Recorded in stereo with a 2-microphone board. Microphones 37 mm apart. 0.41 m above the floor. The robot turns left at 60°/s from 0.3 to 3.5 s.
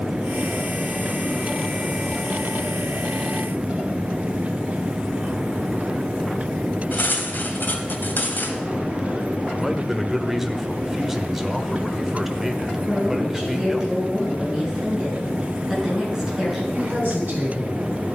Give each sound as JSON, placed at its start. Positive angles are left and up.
{"t": 6.9, "sound": "cutlery clinking", "side_deg": 60, "distance_m": 1.5}
{"t": 9.6, "sound": "a man speaking", "side_deg": -10, "distance_m": 1.2}
{"t": 12.9, "sound": "a woman speaking", "side_deg": -15, "distance_m": 6.0}
{"t": 16.7, "sound": "a woman speaking", "side_deg": -55, "distance_m": 3.0}